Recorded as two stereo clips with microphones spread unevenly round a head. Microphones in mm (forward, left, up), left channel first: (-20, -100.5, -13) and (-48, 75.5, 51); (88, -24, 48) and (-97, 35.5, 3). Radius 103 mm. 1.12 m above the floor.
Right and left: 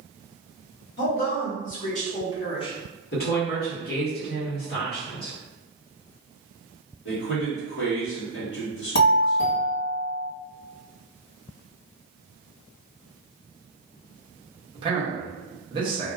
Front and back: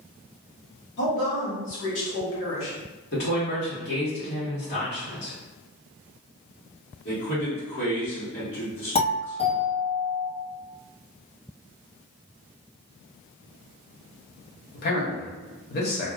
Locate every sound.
1.0 s a woman speaking: 55° right, 1.9 m; by 2.7 s 35° right, 1.1 m
3.1 s a woman speaking: 55° right, 1.8 m
7.0 s a man speaking: 65° right, 1.7 m
8.9 s a doorbell: 80° right, 1.8 m
14.7 s a man speaking: 25° left, 1.0 m